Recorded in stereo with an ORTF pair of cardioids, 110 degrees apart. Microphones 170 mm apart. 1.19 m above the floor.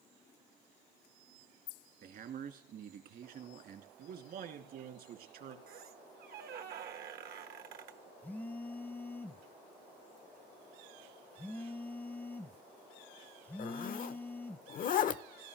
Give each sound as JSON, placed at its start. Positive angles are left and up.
{"t": 2.0, "sound": "a man speaking", "azimuth_deg": -55, "distance_m": 1.7}
{"t": 4.0, "sound": "a man speaking", "azimuth_deg": -65, "distance_m": 2.5}
{"t": 5.7, "sound": "a squeak", "azimuth_deg": -60, "distance_m": 1.0}
{"t": 8.2, "sound": "a phone buzzing", "azimuth_deg": 10, "distance_m": 0.6}
{"t": 13.6, "sound": "a zipper", "azimuth_deg": 50, "distance_m": 0.6}